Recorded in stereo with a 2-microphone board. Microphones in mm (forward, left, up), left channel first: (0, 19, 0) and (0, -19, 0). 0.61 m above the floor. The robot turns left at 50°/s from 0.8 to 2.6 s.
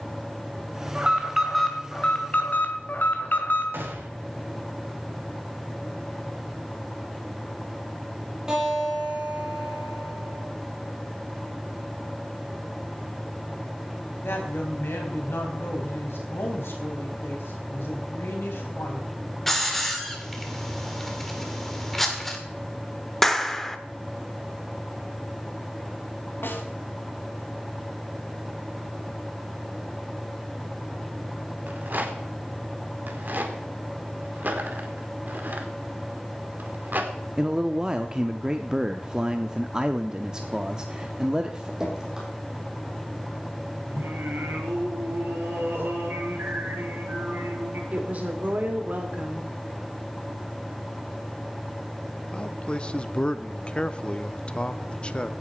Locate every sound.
0.9 s an alarm: 150° right, 2.0 m; by 3.6 s 125° left, 2.0 m
3.7 s a gunshot: 70° right (ahead or behind), 3 m
8.5 s a guitar: 15° right (ahead or behind), 5.5 m
14.2 s a woman speaking: 80° left, 4 m
19.5 s a hiss: 5° left (ahead or behind), 2.5 m
23.2 s a clap: 10° left (ahead or behind), 1.1 m
26.4 s a snare drum: 70° left (ahead or behind), 2 m
31.7 s a rattle: 55° right (ahead or behind), 2 m
37.4 s a man speaking: 20° right (ahead or behind), 0.8 m
41.8 s dripping: 15° right (ahead or behind), 4.5 m
43.9 s singing: 75° right (ahead or behind), 3 m
47.9 s a woman speaking: 45° right (ahead or behind), 2 m
52.3 s a man speaking: 25° left (ahead or behind), 0.8 m